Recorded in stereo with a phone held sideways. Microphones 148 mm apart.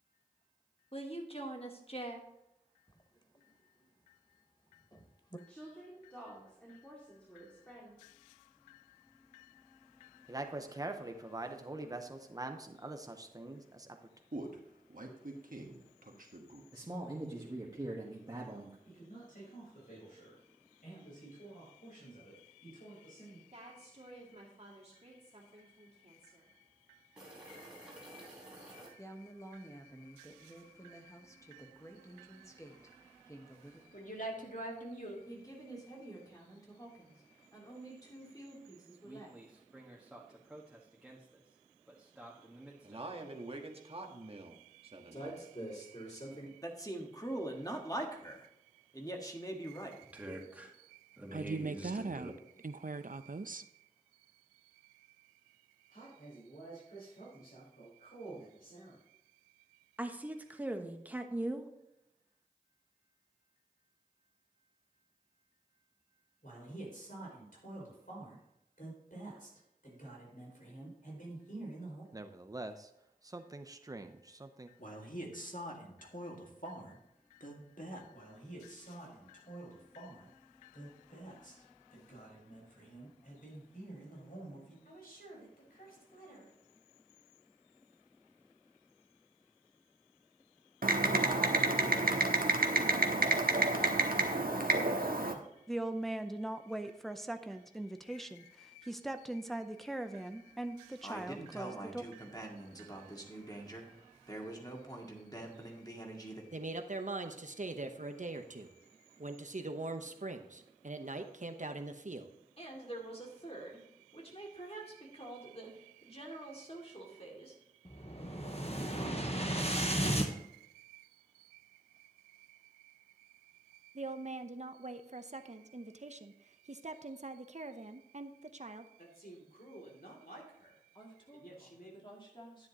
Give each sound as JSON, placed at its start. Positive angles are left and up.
{"t": 0.9, "sound": "a woman speaking", "side_deg": 40, "distance_m": 1.4}
{"t": 2.9, "sound": "writing", "side_deg": 30, "distance_m": 0.8}
{"t": 5.5, "sound": "a woman speaking", "side_deg": 10, "distance_m": 2.0}
{"t": 10.3, "sound": "a man speaking", "side_deg": -25, "distance_m": 0.8}
{"t": 14.3, "sound": "a man speaking", "side_deg": -70, "distance_m": 1.3}
{"t": 16.7, "sound": "a man speaking", "side_deg": -30, "distance_m": 1.4}
{"t": 18.9, "sound": "a man speaking", "side_deg": 70, "distance_m": 4.5}
{"t": 23.5, "sound": "a woman speaking", "side_deg": -45, "distance_m": 2.5}
{"t": 27.2, "sound": "boiling", "side_deg": -5, "distance_m": 4.0}
{"t": 29.0, "sound": "a woman speaking", "side_deg": 20, "distance_m": 1.3}
{"t": 33.9, "sound": "a woman speaking", "side_deg": 65, "distance_m": 1.8}
{"t": 35.2, "sound": "a woman speaking", "side_deg": 25, "distance_m": 3.0}
{"t": 39.0, "sound": "a man speaking", "side_deg": -5, "distance_m": 1.4}
{"t": 42.8, "sound": "a man speaking", "side_deg": -40, "distance_m": 1.3}
{"t": 45.1, "sound": "a man speaking", "side_deg": 50, "distance_m": 4.0}
{"t": 46.6, "sound": "a man speaking", "side_deg": 25, "distance_m": 1.4}
{"t": 50.0, "sound": "a man speaking", "side_deg": -10, "distance_m": 1.7}
{"t": 51.3, "sound": "a woman speaking", "side_deg": -70, "distance_m": 0.6}
{"t": 55.9, "sound": "a man speaking", "side_deg": 80, "distance_m": 6.0}
{"t": 60.0, "sound": "a woman speaking", "side_deg": -10, "distance_m": 1.0}
{"t": 66.4, "sound": "a man speaking", "side_deg": 65, "distance_m": 5.0}
{"t": 72.1, "sound": "a man speaking", "side_deg": -25, "distance_m": 0.6}
{"t": 74.8, "sound": "a man speaking", "side_deg": 65, "distance_m": 2.0}
{"t": 78.1, "sound": "a man speaking", "side_deg": 65, "distance_m": 5.0}
{"t": 84.8, "sound": "a woman speaking", "side_deg": 85, "distance_m": 4.5}
{"t": 90.8, "sound": "typing on a keyboard", "side_deg": -80, "distance_m": 1.1}
{"t": 95.7, "sound": "a woman speaking", "side_deg": 0, "distance_m": 0.6}
{"t": 101.0, "sound": "a man speaking", "side_deg": 25, "distance_m": 2.0}
{"t": 106.5, "sound": "a man speaking", "side_deg": -60, "distance_m": 0.9}
{"t": 112.6, "sound": "a woman speaking", "side_deg": 45, "distance_m": 2.5}
{"t": 117.8, "sound": "an explosion", "side_deg": 45, "distance_m": 1.0}
{"t": 124.0, "sound": "a woman speaking", "side_deg": -50, "distance_m": 0.7}
{"t": 129.0, "sound": "a man speaking", "side_deg": 85, "distance_m": 2.5}
{"t": 130.9, "sound": "a woman speaking", "side_deg": 30, "distance_m": 2.5}